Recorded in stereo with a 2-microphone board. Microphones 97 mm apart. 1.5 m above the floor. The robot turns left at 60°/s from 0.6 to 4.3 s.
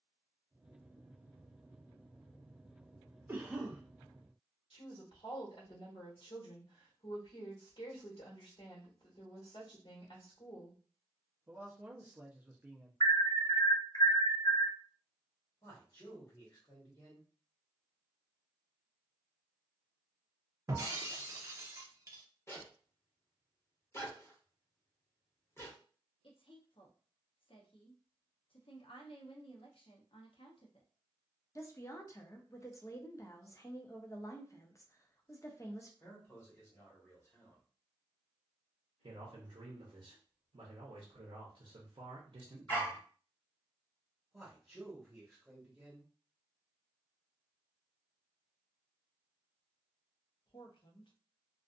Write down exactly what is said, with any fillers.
She was appalled at the number of children who appeared scarcely to understand that there was such a thing as school. But whilst one of the sledges was being un- By Jove, he exclaimed again. "It's hateful," said he, "to think I may win the election on account of it." Just beyond her, with its laden boughs hanging over the line fence, was the famous... Mariposa is not a real town. He had often dreamed of this, but had always put it off to some far distant day. By Jove, he exclaimed again. Portland.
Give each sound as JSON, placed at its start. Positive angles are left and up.
{"t": 3.3, "sound": "a cough", "azimuth_deg": -155, "distance_m": 0.6}
{"t": 4.7, "sound": "a woman speaking", "side_deg": 65, "distance_m": 1.3}
{"t": 11.5, "sound": "a man speaking", "side_deg": -20, "distance_m": 0.7}
{"t": 13.0, "sound": "an alarm", "side_deg": 45, "distance_m": 0.6}
{"t": 15.6, "sound": "a man speaking", "side_deg": 40, "distance_m": 1.3}
{"t": 20.7, "sound": "breaking glass", "side_deg": -35, "distance_m": 0.6}
{"t": 22.5, "sound": "a zipper", "side_deg": 25, "distance_m": 0.9}
{"t": 26.2, "sound": "a woman speaking", "side_deg": 65, "distance_m": 0.8}
{"t": 31.6, "sound": "a woman speaking", "side_deg": 30, "distance_m": 0.6}
{"t": 36.0, "sound": "a man speaking", "side_deg": 25, "distance_m": 1.3}
{"t": 39.0, "sound": "a man speaking", "side_deg": -50, "distance_m": 0.7}
{"t": 42.7, "sound": "a dog barking", "side_deg": 20, "distance_m": 1.4}
{"t": 44.3, "sound": "a man speaking", "side_deg": -15, "distance_m": 1.0}
{"t": 50.5, "sound": "a man speaking", "side_deg": 60, "distance_m": 0.7}